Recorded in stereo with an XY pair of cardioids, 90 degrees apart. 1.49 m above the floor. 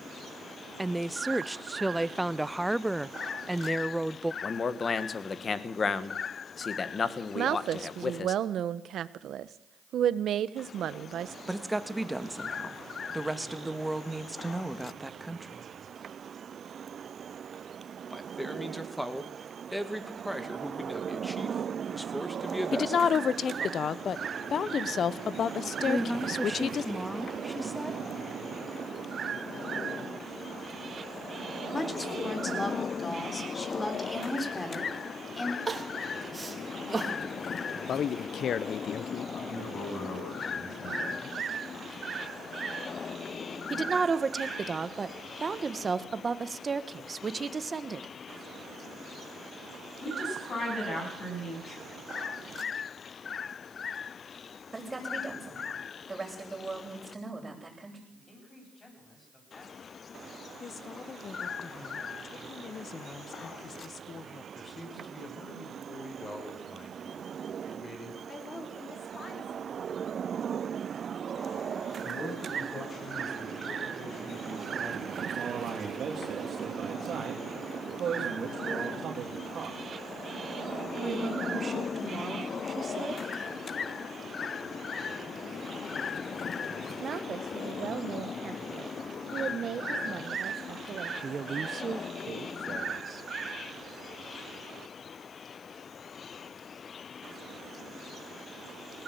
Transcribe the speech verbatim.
And they searched till they found a harbor, and there rode Bo- One more glance over the camping ground, see that nothing we Malthus ought to have with us. Malthus was a well-known capitalist who had made his money by... But it's got to be done somehow. The rest of the world needs to know about that country. By fair means or foul, every proprietor who could now be a chief was forced to be a He did not overtake the dog, but found himself above a staircase, which he did tomorrow, she said. Much as Florence loved the dolls, she loved animals better, and... Why would you even care to eat the opening? He did not overtake the dog, but found himself above a staircase, which he descended. You describe it after nature. But it's got to be done somehow. The rest of the world needs to know about that country. Increased gentleness of His father went up to him, took him in his arms, and kissed his forehead. There seems to be a hundred and forty dollars lying here. Waiting. I know, it's fine. The elusive old friends.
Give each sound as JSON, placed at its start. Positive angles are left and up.
{"t": 0.8, "sound": "a woman speaking", "azimuth_deg": -5, "distance_m": 0.6}
{"t": 4.4, "sound": "a man speaking", "azimuth_deg": 45, "distance_m": 1.5}
{"t": 7.3, "sound": "a woman speaking", "azimuth_deg": -70, "distance_m": 1.0}
{"t": 11.4, "sound": "a woman speaking", "azimuth_deg": -5, "distance_m": 1.6}
{"t": 18.1, "sound": "a man speaking", "azimuth_deg": 5, "distance_m": 2.0}
{"t": 22.7, "sound": "a woman speaking", "azimuth_deg": 60, "distance_m": 0.8}
{"t": 25.9, "sound": "a woman speaking", "azimuth_deg": 5, "distance_m": 2.5}
{"t": 31.7, "sound": "a woman speaking", "azimuth_deg": 30, "distance_m": 4.0}
{"t": 35.7, "sound": "crying", "azimuth_deg": -25, "distance_m": 3.0}
{"t": 37.9, "sound": "a man speaking", "azimuth_deg": 65, "distance_m": 0.6}
{"t": 39.4, "sound": "a man speaking", "azimuth_deg": 65, "distance_m": 10.0}
{"t": 43.7, "sound": "a woman speaking", "azimuth_deg": -35, "distance_m": 1.3}
{"t": 50.0, "sound": "a woman speaking", "azimuth_deg": 50, "distance_m": 10.0}
{"t": 54.7, "sound": "a woman speaking", "azimuth_deg": -20, "distance_m": 8.0}
{"t": 58.1, "sound": "a man speaking", "azimuth_deg": 25, "distance_m": 9.0}
{"t": 60.6, "sound": "a woman speaking", "azimuth_deg": 55, "distance_m": 1.3}
{"t": 64.5, "sound": "a man speaking", "azimuth_deg": 35, "distance_m": 5.5}
{"t": 68.3, "sound": "a woman speaking", "azimuth_deg": 45, "distance_m": 4.0}
{"t": 72.0, "sound": "a man speaking", "azimuth_deg": 50, "distance_m": 9.5}
{"t": 75.3, "sound": "a man speaking", "azimuth_deg": -60, "distance_m": 2.5}
{"t": 81.0, "sound": "a woman speaking", "azimuth_deg": -40, "distance_m": 4.5}
{"t": 87.0, "sound": "a woman speaking", "azimuth_deg": -55, "distance_m": 1.2}
{"t": 91.2, "sound": "a woman speaking", "azimuth_deg": -40, "distance_m": 0.8}